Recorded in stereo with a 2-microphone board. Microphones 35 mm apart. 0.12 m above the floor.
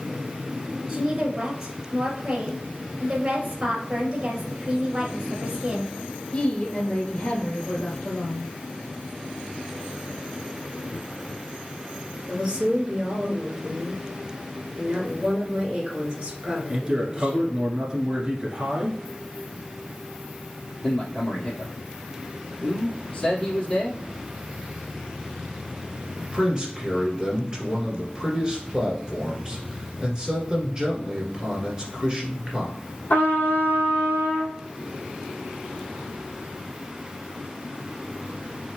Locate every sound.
0.9 s a woman speaking: 30° right (ahead or behind), 1.6 m
6.3 s a woman speaking: 25° left (ahead or behind), 2 m
12.3 s a woman speaking: 35° right (ahead or behind), 1.9 m
16.7 s a man speaking: 20° right (ahead or behind), 1.6 m
20.8 s a man speaking: 40° left (ahead or behind), 2 m
26.2 s a man speaking: 25° right (ahead or behind), 1.7 m
33.1 s a trumpet: 60° left (ahead or behind), 2 m